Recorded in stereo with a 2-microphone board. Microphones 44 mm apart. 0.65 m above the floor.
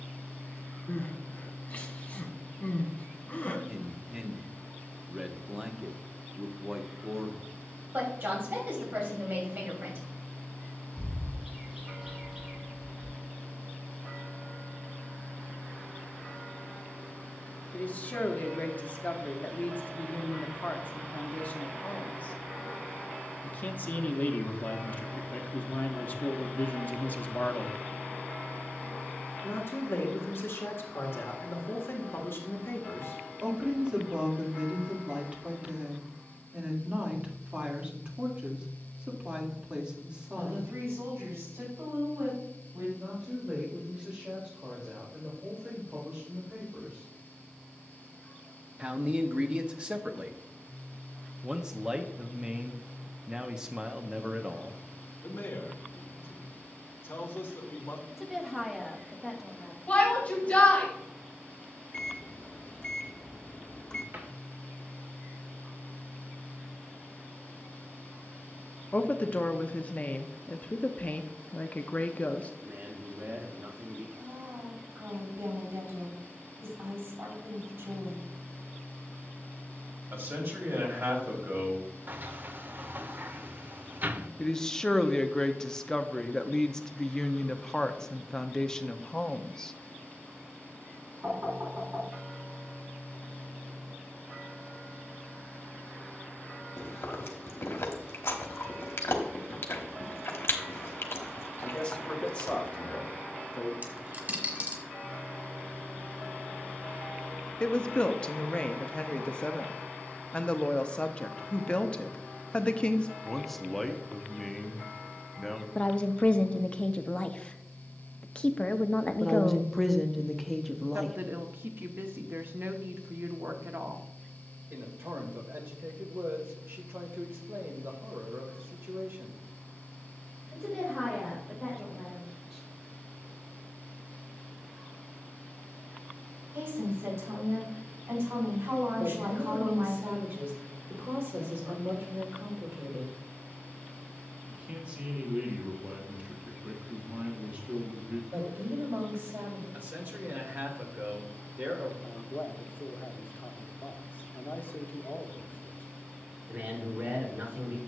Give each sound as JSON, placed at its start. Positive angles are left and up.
{"t": 0.9, "sound": "crying", "side_deg": 40, "distance_m": 1.3}
{"t": 3.7, "sound": "a man speaking", "side_deg": -15, "distance_m": 0.9}
{"t": 7.9, "sound": "a woman speaking", "side_deg": -60, "distance_m": 3.0}
{"t": 11.0, "sound": "a bird", "side_deg": -20, "distance_m": 3.0}
{"t": 17.7, "sound": "a woman speaking", "side_deg": 40, "distance_m": 1.0}
{"t": 23.4, "sound": "a man speaking", "side_deg": 45, "distance_m": 0.9}
{"t": 29.4, "sound": "a woman speaking", "side_deg": 70, "distance_m": 1.6}
{"t": 33.4, "sound": "a woman speaking", "side_deg": -30, "distance_m": 1.7}
{"t": 40.4, "sound": "a woman speaking", "side_deg": -80, "distance_m": 4.0}
{"t": 43.0, "sound": "a woman speaking", "side_deg": -30, "distance_m": 2.5}
{"t": 48.8, "sound": "a man speaking", "side_deg": -30, "distance_m": 0.8}
{"t": 51.4, "sound": "a man speaking", "side_deg": -20, "distance_m": 0.7}
{"t": 55.2, "sound": "a man speaking", "side_deg": 65, "distance_m": 1.6}
{"t": 58.1, "sound": "a woman speaking", "side_deg": -5, "distance_m": 1.6}
{"t": 59.9, "sound": "a shout", "side_deg": 35, "distance_m": 3.0}
{"t": 61.9, "sound": "a microwave", "side_deg": 20, "distance_m": 0.8}
{"t": 64.1, "sound": "a cupboard door", "side_deg": -65, "distance_m": 1.9}
{"t": 68.9, "sound": "a woman speaking", "side_deg": 35, "distance_m": 0.6}
{"t": 72.6, "sound": "a man speaking", "side_deg": -50, "distance_m": 1.0}
{"t": 74.2, "sound": "a woman speaking", "side_deg": -80, "distance_m": 4.5}
{"t": 80.1, "sound": "a man speaking", "side_deg": -65, "distance_m": 3.0}
{"t": 82.1, "sound": "a sliding door", "side_deg": -50, "distance_m": 0.6}
{"t": 84.4, "sound": "a woman speaking", "side_deg": 15, "distance_m": 0.7}
{"t": 91.2, "sound": "knocking", "side_deg": -45, "distance_m": 4.5}
{"t": 96.8, "sound": "chewing", "side_deg": 75, "distance_m": 1.2}
{"t": 101.6, "sound": "a man speaking", "side_deg": 25, "distance_m": 1.3}
{"t": 103.8, "sound": "a dropped coin", "side_deg": -45, "distance_m": 1.5}
{"t": 107.6, "sound": "a woman speaking", "side_deg": 25, "distance_m": 0.6}
{"t": 113.2, "sound": "a man speaking", "side_deg": 5, "distance_m": 0.7}
{"t": 115.8, "sound": "a woman speaking", "side_deg": 25, "distance_m": 0.6}
{"t": 119.2, "sound": "a woman speaking", "side_deg": 5, "distance_m": 0.7}
{"t": 120.9, "sound": "a woman speaking", "side_deg": -60, "distance_m": 1.0}
{"t": 124.7, "sound": "a man speaking", "side_deg": -70, "distance_m": 2.0}
{"t": 130.5, "sound": "a woman speaking", "side_deg": -5, "distance_m": 4.0}
{"t": 136.5, "sound": "a woman speaking", "side_deg": -75, "distance_m": 4.0}
{"t": 139.0, "sound": "a woman speaking", "side_deg": -65, "distance_m": 3.0}
{"t": 144.5, "sound": "a man speaking", "side_deg": -35, "distance_m": 1.4}
{"t": 148.3, "sound": "a woman speaking", "side_deg": -70, "distance_m": 3.0}
{"t": 149.7, "sound": "a man speaking", "side_deg": -50, "distance_m": 2.0}
{"t": 152.0, "sound": "a man speaking", "side_deg": 50, "distance_m": 1.0}
{"t": 156.5, "sound": "a man speaking", "side_deg": -55, "distance_m": 2.5}